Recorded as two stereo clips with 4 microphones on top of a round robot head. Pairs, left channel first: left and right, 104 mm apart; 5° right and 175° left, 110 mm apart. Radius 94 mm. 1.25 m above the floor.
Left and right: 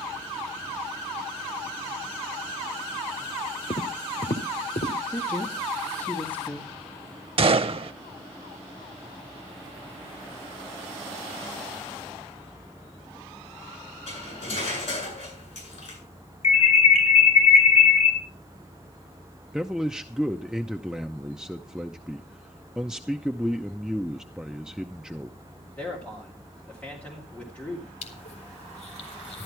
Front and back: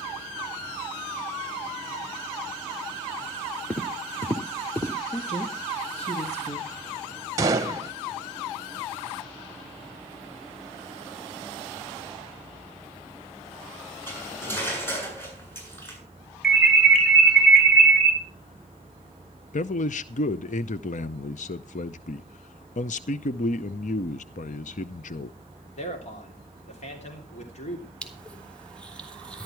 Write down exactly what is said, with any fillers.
Okay, seriously. Devilish good, ain't it, Lamley? Said Fledgeby, unspeakably amused by his hidden joke. Thereupon, the phantom withdrew.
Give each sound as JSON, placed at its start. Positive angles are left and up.
{"t": 3.7, "sound": "footsteps", "azimuth_deg": 65, "distance_m": 1.4}
{"t": 5.1, "sound": "a woman speaking", "azimuth_deg": 20, "distance_m": 2.5}
{"t": 7.4, "sound": "a gunshot", "azimuth_deg": -125, "distance_m": 0.8}
{"t": 14.1, "sound": "cutlery clinking", "azimuth_deg": 65, "distance_m": 8.5}
{"t": 16.4, "sound": "an alarm", "azimuth_deg": 80, "distance_m": 6.5}
{"t": 19.5, "sound": "a man speaking", "azimuth_deg": -5, "distance_m": 0.5}
{"t": 25.8, "sound": "a man speaking", "azimuth_deg": 10, "distance_m": 3.5}
{"t": 28.0, "sound": "crushing", "azimuth_deg": 75, "distance_m": 3.0}